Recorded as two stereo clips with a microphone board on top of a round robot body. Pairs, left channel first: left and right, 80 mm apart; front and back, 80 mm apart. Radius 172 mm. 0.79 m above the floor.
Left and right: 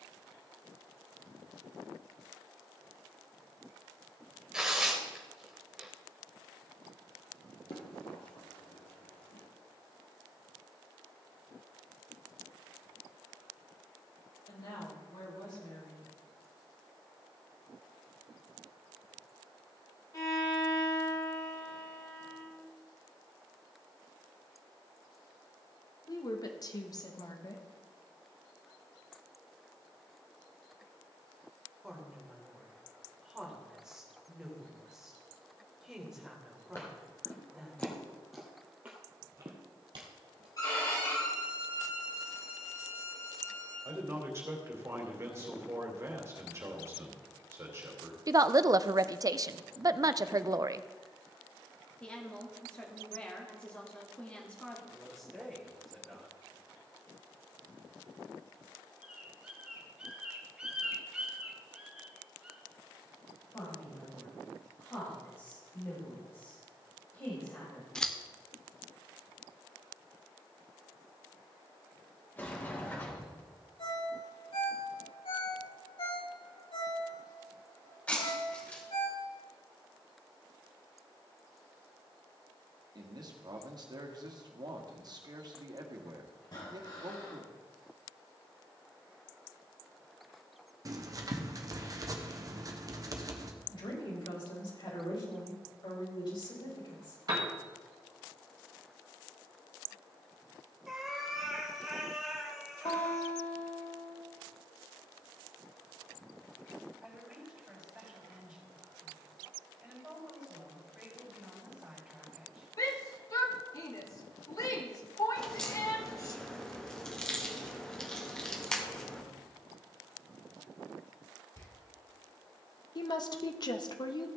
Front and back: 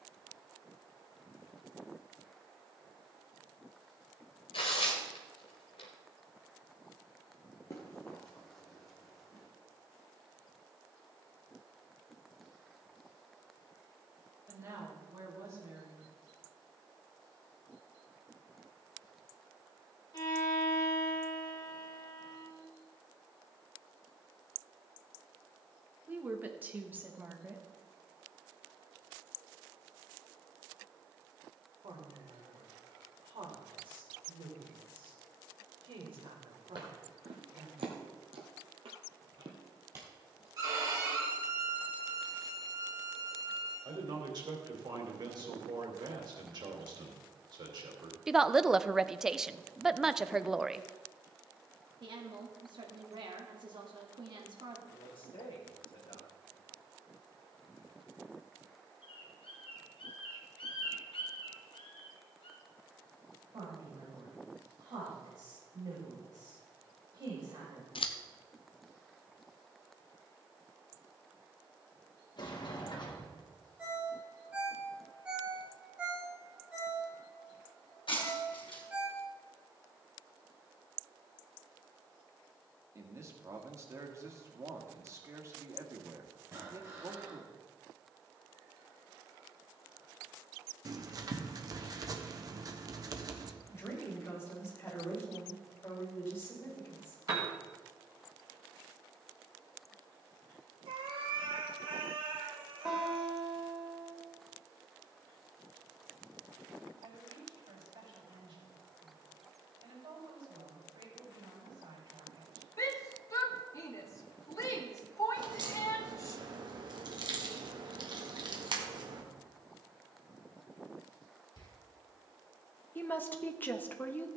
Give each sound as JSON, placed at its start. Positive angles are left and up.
{"t": 4.5, "sound": "tearing paper", "azimuth_deg": -5, "distance_m": 0.8}
{"t": 7.7, "sound": "running footsteps", "azimuth_deg": 55, "distance_m": 1.4}
{"t": 14.5, "sound": "a woman speaking", "azimuth_deg": 125, "distance_m": 4.0}
{"t": 20.1, "sound": "a violin", "azimuth_deg": 40, "distance_m": 2.5}
{"t": 26.1, "sound": "a woman speaking", "azimuth_deg": 120, "distance_m": 1.5}
{"t": 31.8, "sound": "a woman speaking", "azimuth_deg": -175, "distance_m": 3.0}
{"t": 36.8, "sound": "footsteps", "azimuth_deg": 150, "distance_m": 2.5}
{"t": 40.6, "sound": "a violin", "azimuth_deg": 135, "distance_m": 4.5}
{"t": 43.9, "sound": "a man speaking", "azimuth_deg": -150, "distance_m": 3.0}
{"t": 48.3, "sound": "a woman speaking", "azimuth_deg": -100, "distance_m": 0.6}
{"t": 52.0, "sound": "a woman speaking", "azimuth_deg": 165, "distance_m": 2.5}
{"t": 54.9, "sound": "a man speaking", "azimuth_deg": 5, "distance_m": 2.0}
{"t": 59.0, "sound": "a bird", "azimuth_deg": -10, "distance_m": 1.4}
{"t": 63.5, "sound": "a woman speaking", "azimuth_deg": 145, "distance_m": 5.0}
{"t": 68.0, "sound": "scissors", "azimuth_deg": 10, "distance_m": 0.5}
{"t": 72.4, "sound": "a sliding door", "azimuth_deg": 25, "distance_m": 2.0}
{"t": 73.8, "sound": "a ringtone", "azimuth_deg": 105, "distance_m": 5.0}
{"t": 78.1, "sound": "breaking glass", "azimuth_deg": 15, "distance_m": 2.5}
{"t": 83.0, "sound": "a man speaking", "azimuth_deg": -125, "distance_m": 1.9}
{"t": 86.4, "sound": "breathing", "azimuth_deg": 125, "distance_m": 4.0}
{"t": 90.8, "sound": "writing", "azimuth_deg": -135, "distance_m": 1.2}
{"t": 93.7, "sound": "a woman speaking", "azimuth_deg": 60, "distance_m": 4.0}
{"t": 97.3, "sound": "a piano", "azimuth_deg": -135, "distance_m": 1.7}
{"t": 100.9, "sound": "a cat meowing", "azimuth_deg": -175, "distance_m": 1.8}
{"t": 102.8, "sound": "a guitar", "azimuth_deg": 95, "distance_m": 4.0}
{"t": 107.0, "sound": "a woman speaking", "azimuth_deg": -175, "distance_m": 6.0}
{"t": 112.8, "sound": "a shout", "azimuth_deg": 45, "distance_m": 2.5}
{"t": 115.4, "sound": "a crack", "azimuth_deg": 170, "distance_m": 1.9}
{"t": 121.6, "sound": "a door slam", "azimuth_deg": 35, "distance_m": 3.0}
{"t": 123.0, "sound": "a woman speaking", "azimuth_deg": 65, "distance_m": 1.2}